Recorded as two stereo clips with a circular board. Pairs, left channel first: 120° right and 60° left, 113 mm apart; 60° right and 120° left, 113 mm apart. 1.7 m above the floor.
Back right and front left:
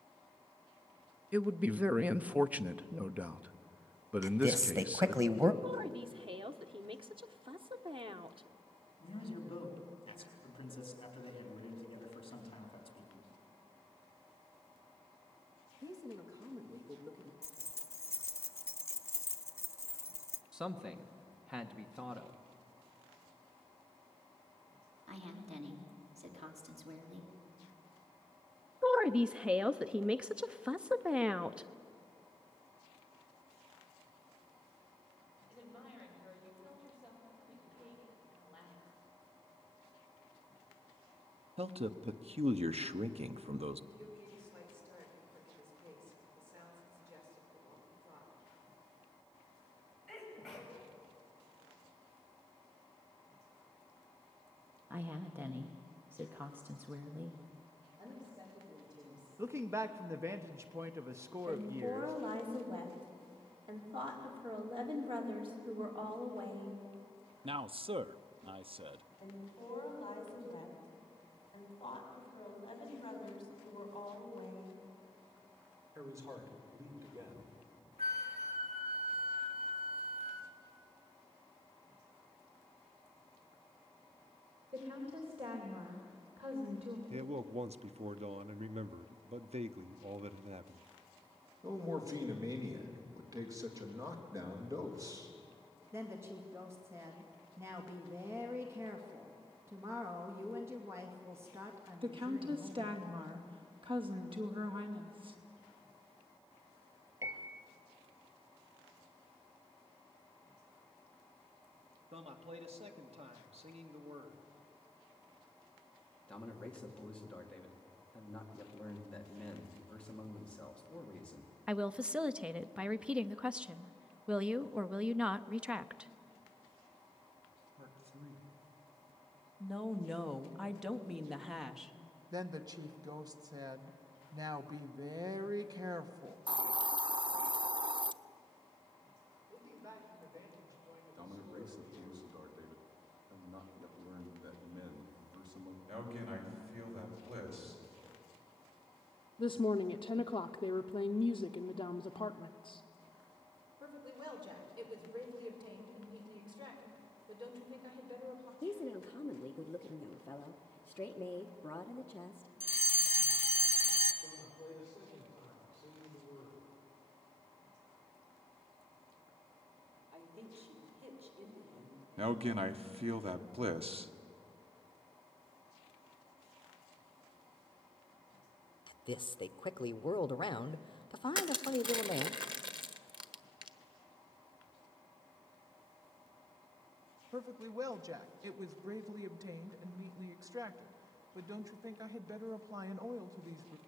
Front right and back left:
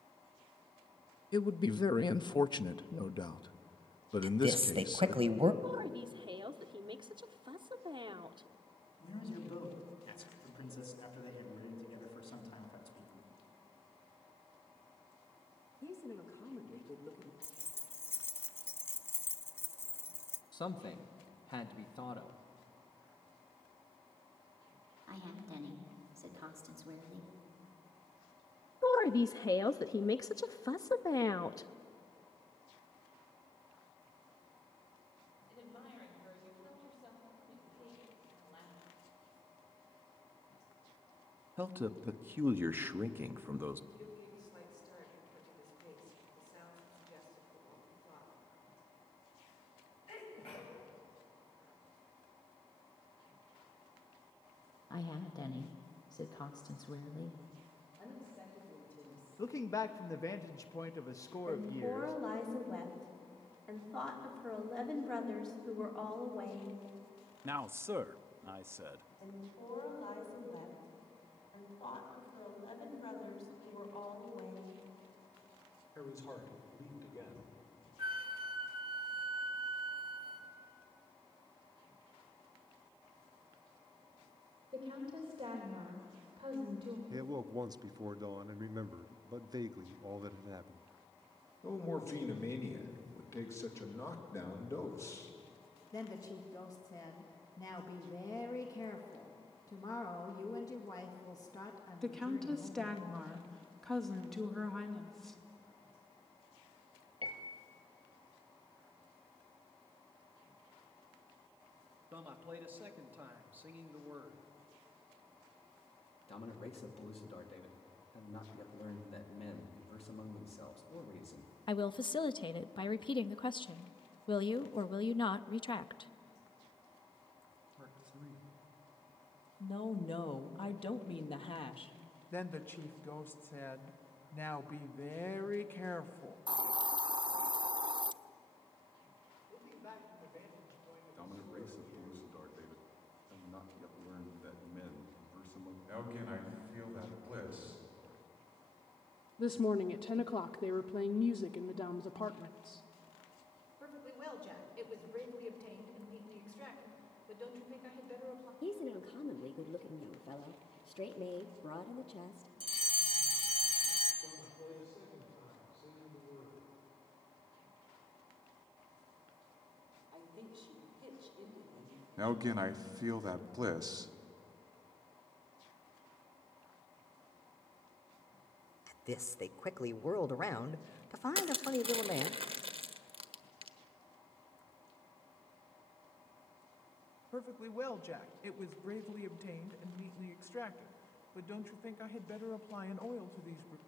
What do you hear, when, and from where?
1.3 s a man speaking: 15° right, 0.7 m
4.2 s a man speaking: 115° left, 1.1 m
5.6 s a woman speaking: 85° left, 1.0 m
9.0 s a man speaking: 80° right, 4 m
15.8 s a woman speaking: 5° left, 2 m
17.4 s keys jangling: 90° right, 0.7 m
20.5 s a man speaking: 20° right, 1.2 m
25.1 s a woman speaking: 60° left, 3 m
28.8 s a woman speaking: 15° right, 0.6 m
35.5 s a woman speaking: 20° right, 9 m
41.6 s a man speaking: 50° left, 0.8 m
43.9 s a woman speaking: 5° right, 7 m
50.1 s a sneeze: 30° right, 8.5 m
54.9 s a woman speaking: 10° right, 1.3 m
58.0 s a woman speaking: 15° left, 5 m
59.4 s a man speaking: 5° right, 1.0 m
61.5 s a woman speaking: 25° left, 5 m
67.4 s a man speaking: 60° left, 0.5 m
69.2 s a woman speaking: 75° right, 5.5 m
76.0 s a man speaking: straight ahead, 4.5 m
78.0 s a flute: 80° left, 2 m
84.7 s a woman speaking: 80° left, 3 m
87.1 s a man speaking: 70° left, 0.7 m
91.6 s a man speaking: 5° left, 3.5 m
95.9 s a woman speaking: 5° right, 2.5 m
102.0 s a woman speaking: 25° left, 2 m
107.2 s a piano: 110° left, 2.5 m
112.1 s a man speaking: 50° left, 2 m
116.3 s a man speaking: 40° right, 2.5 m
121.7 s a woman speaking: 20° right, 0.7 m
127.8 s a man speaking: 40° left, 2.5 m
129.6 s a woman speaking: 25° right, 1.4 m
132.3 s a woman speaking: 10° left, 1.3 m
136.5 s a hiss: 90° left, 0.6 m
139.5 s a man speaking: straight ahead, 6.5 m
141.2 s a man speaking: 15° left, 3 m
145.9 s a man speaking: 45° left, 6 m
149.4 s a woman speaking: 85° right, 0.7 m
153.8 s a woman speaking: 20° left, 4.5 m
158.6 s a woman speaking: 55° right, 1.1 m
162.6 s a fire alarm: 90° left, 2.5 m
164.2 s a man speaking: 60° right, 5.5 m
170.1 s a woman speaking: 75° left, 4 m
172.2 s a man speaking: 70° left, 1.0 m
178.9 s a man speaking: 110° right, 0.6 m
181.3 s crushing: 100° left, 1.2 m
187.3 s a woman speaking: 5° left, 1.2 m